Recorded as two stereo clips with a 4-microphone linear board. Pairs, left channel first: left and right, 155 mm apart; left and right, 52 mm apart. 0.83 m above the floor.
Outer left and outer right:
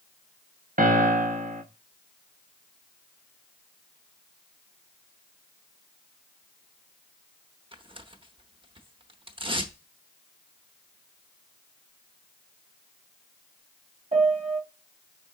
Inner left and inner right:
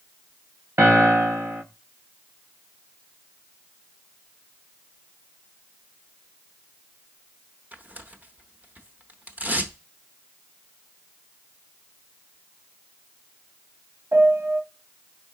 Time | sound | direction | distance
0.8 | a piano | 60° right (ahead or behind) | 0.7 m
7.7 | tearing paper | 35° right (ahead or behind) | 0.8 m
14.1 | a piano | 55° right (ahead or behind) | 1.0 m